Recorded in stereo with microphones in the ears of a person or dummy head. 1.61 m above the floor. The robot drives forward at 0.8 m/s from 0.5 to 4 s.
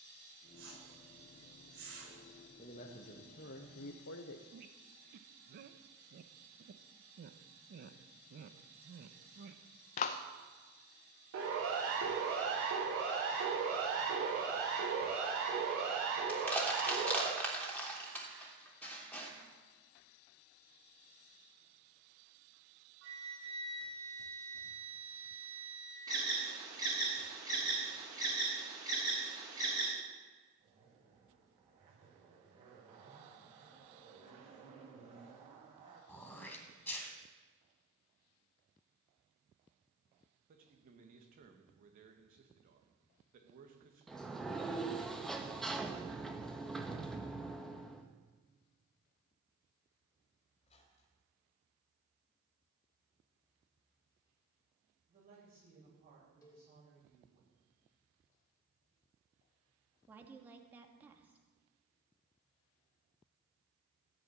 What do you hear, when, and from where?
0.6 s a whoosh: 75° right (ahead or behind), 6.5 m; by 2.2 s 85° right, 6 m
2.6 s a man speaking: 35° left (ahead or behind), 1.7 m; by 4.4 s 75° left (ahead or behind), 1.1 m
4.5 s a squeak: 35° right (ahead or behind), 0.8 m
10.0 s a clap: 35° left (ahead or behind), 0.8 m
11.3 s a siren: 70° right (ahead or behind), 4 m; by 17.3 s 50° right (ahead or behind), 7.5 m
16.3 s crushing: 5° left (ahead or behind), 3 m
23.0 s a flute: 75° right (ahead or behind), 6.5 m
26.1 s an alarm: 20° right (ahead or behind), 4 m
30.6 s a zipper: 35° right (ahead or behind), 5.5 m
36.1 s throat clearing: 10° left (ahead or behind), 2.5 m
40.5 s a man speaking: 45° right (ahead or behind), 2.5 m
44.1 s a sliding door: centre (ahead or behind), 1.4 m
50.6 s a squeak: 35° left (ahead or behind), 3.5 m
55.1 s a woman speaking: 45° right (ahead or behind), 9 m
56.4 s a cowbell: 15° left (ahead or behind), 3.5 m
60.1 s a woman speaking: 15° right (ahead or behind), 2.5 m